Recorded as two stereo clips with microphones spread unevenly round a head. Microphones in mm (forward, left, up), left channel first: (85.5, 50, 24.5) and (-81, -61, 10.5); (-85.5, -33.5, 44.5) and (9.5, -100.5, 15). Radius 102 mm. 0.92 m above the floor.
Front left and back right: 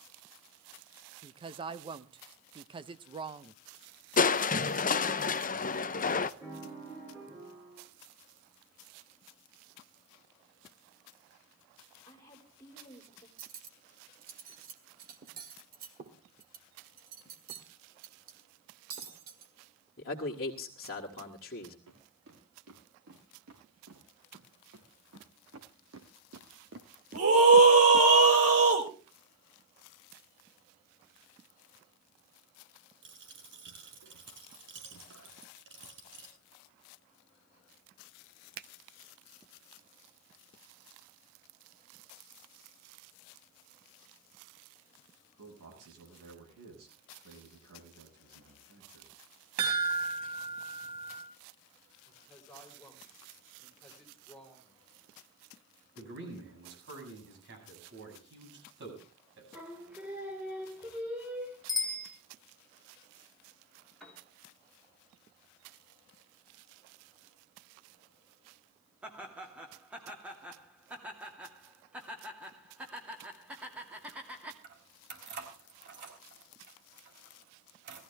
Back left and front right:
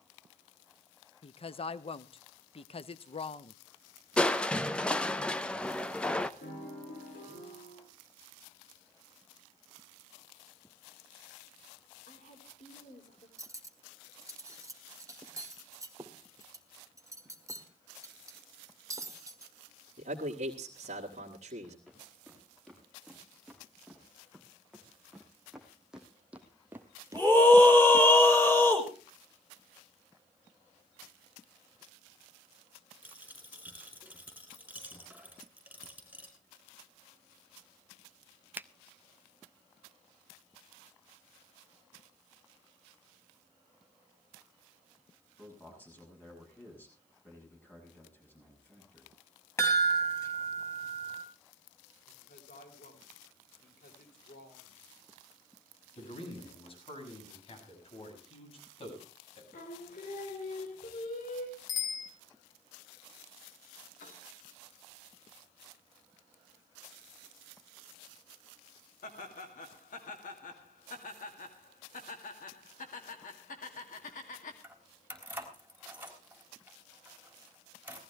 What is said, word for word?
Because I won't. Because it's wrong. The ugly apes sat upon the trees. Those boxes over there were his, ready to be carted out to his manufacturers. Because I won't, because it's wrong. The green man was hurrying his captive toward a huge oak.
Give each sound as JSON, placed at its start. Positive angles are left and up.
{"t": 1.2, "sound": "a woman speaking", "azimuth_deg": 170, "distance_m": 0.7}
{"t": 4.2, "sound": "crushing", "azimuth_deg": 45, "distance_m": 0.6}
{"t": 6.4, "sound": "a piano", "azimuth_deg": 130, "distance_m": 8.0}
{"t": 12.1, "sound": "a woman speaking", "azimuth_deg": 110, "distance_m": 3.0}
{"t": 13.4, "sound": "cutlery clinking", "azimuth_deg": -100, "distance_m": 1.8}
{"t": 20.0, "sound": "a man speaking", "azimuth_deg": -10, "distance_m": 2.0}
{"t": 21.9, "sound": "footsteps", "azimuth_deg": -130, "distance_m": 8.0}
{"t": 27.1, "sound": "a scream", "azimuth_deg": -140, "distance_m": 5.0}
{"t": 33.0, "sound": "a dropped coin", "azimuth_deg": -115, "distance_m": 6.0}
{"t": 38.6, "sound": "a finger snap", "azimuth_deg": -105, "distance_m": 0.8}
{"t": 45.4, "sound": "a man speaking", "azimuth_deg": -140, "distance_m": 8.5}
{"t": 49.6, "sound": "a chime", "azimuth_deg": -150, "distance_m": 4.0}
{"t": 52.1, "sound": "a woman speaking", "azimuth_deg": 120, "distance_m": 4.5}
{"t": 56.0, "sound": "a man speaking", "azimuth_deg": 180, "distance_m": 7.5}
{"t": 59.5, "sound": "singing", "azimuth_deg": 130, "distance_m": 2.5}
{"t": 61.7, "sound": "a bicycle bell", "azimuth_deg": 105, "distance_m": 2.0}
{"t": 64.0, "sound": "a piano", "azimuth_deg": 125, "distance_m": 3.0}
{"t": 69.0, "sound": "laughter", "azimuth_deg": 130, "distance_m": 2.5}
{"t": 74.6, "sound": "keys jangling", "azimuth_deg": -110, "distance_m": 4.0}